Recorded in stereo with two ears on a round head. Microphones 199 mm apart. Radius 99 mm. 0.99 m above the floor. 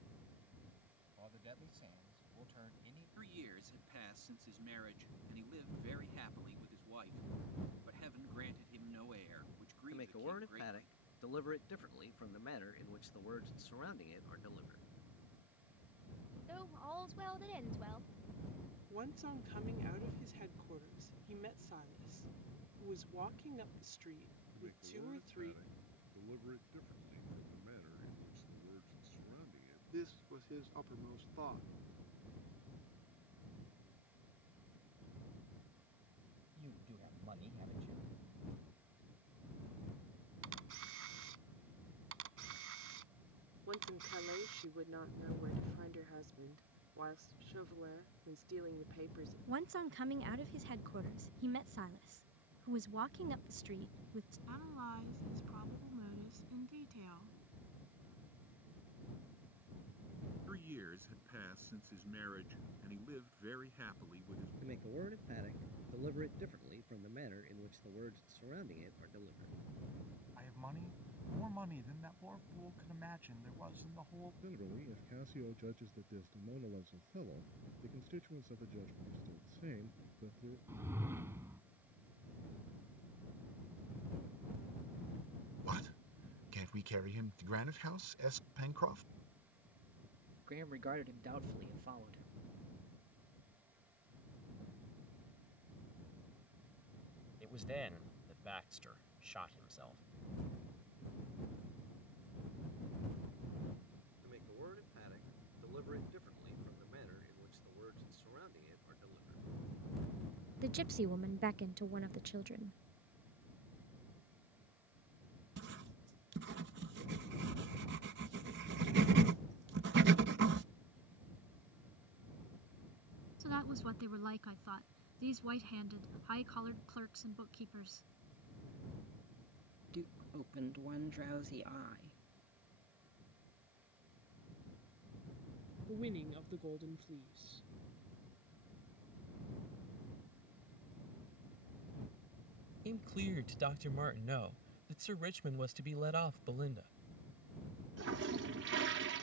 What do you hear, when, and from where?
1.2 s a man speaking: 25° right (ahead or behind)
3.2 s a man speaking: 80° right
9.9 s a man speaking: 70° left (ahead or behind)
16.5 s a woman speaking: 5° right (ahead or behind)
18.9 s a woman speaking: 40° right (ahead or behind)
24.5 s a man speaking: 80° right
29.9 s a man speaking: 60° right (ahead or behind)
36.6 s a man speaking: 30° right (ahead or behind)
40.4 s a camera shutter: 65° right (ahead or behind)
43.7 s a woman speaking: 65° right (ahead or behind)
49.5 s a woman speaking: 55° right (ahead or behind)
54.5 s a woman speaking: 85° right
60.5 s a man speaking: 10° right (ahead or behind)
64.6 s a man speaking: 35° right (ahead or behind)
70.4 s a man speaking: 10° right (ahead or behind)
74.4 s a man speaking: 35° right (ahead or behind)
80.7 s a whoosh: 10° right (ahead or behind)
85.6 s a man speaking: 80° right
90.5 s a man speaking: 40° right (ahead or behind)
97.4 s a man speaking: 5° right (ahead or behind)
104.2 s a man speaking: 65° right (ahead or behind)
110.6 s a woman speaking: 45° right (ahead or behind)
115.6 s writing: 50° right (ahead or behind)
123.4 s a woman speaking: 85° right
129.9 s a woman speaking: 45° right (ahead or behind)
135.9 s a woman speaking: 25° right (ahead or behind)
142.8 s a man speaking: 40° right (ahead or behind)
148.0 s a toilet flushing: 55° right (ahead or behind)